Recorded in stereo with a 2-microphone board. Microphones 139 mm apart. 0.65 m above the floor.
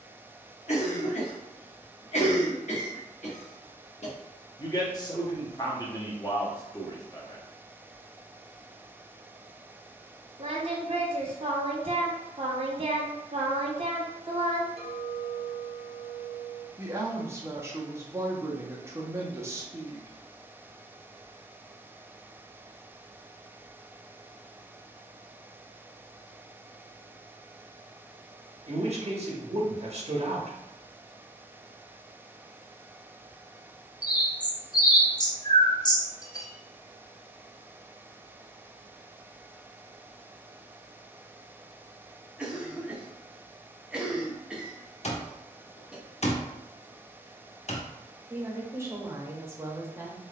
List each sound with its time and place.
0.7 s a cough: 55° left (ahead or behind), 1.4 m
4.6 s a man speaking: 30° left (ahead or behind), 1.0 m
10.4 s singing: 45° right (ahead or behind), 1.1 m
14.8 s a clink: centre (ahead or behind), 1.0 m
16.8 s a woman speaking: 20° right (ahead or behind), 0.7 m
28.7 s a man speaking: 50° right (ahead or behind), 0.9 m
34.0 s a bird: 30° left (ahead or behind), 0.6 m
36.2 s a bell: 25° left (ahead or behind), 0.5 m
42.4 s a cough: 5° right (ahead or behind), 1.1 m
45.0 s an alarm clock: 55° left (ahead or behind), 0.6 m
48.3 s a woman speaking: 20° right (ahead or behind), 0.8 m